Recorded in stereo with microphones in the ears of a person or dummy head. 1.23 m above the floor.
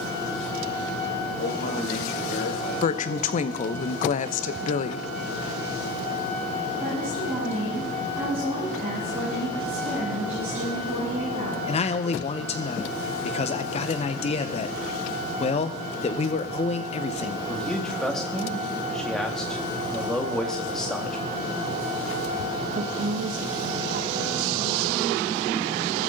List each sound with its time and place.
1.4 s a man speaking: 75° left (ahead or behind), 3.5 m
2.8 s a woman speaking: 50° left (ahead or behind), 0.8 m
6.8 s a woman speaking: 10° right (ahead or behind), 9.5 m
11.7 s a man speaking: 40° left (ahead or behind), 1.0 m
17.5 s a man speaking: 10° left (ahead or behind), 2 m
22.8 s a woman speaking: 40° right (ahead or behind), 1.2 m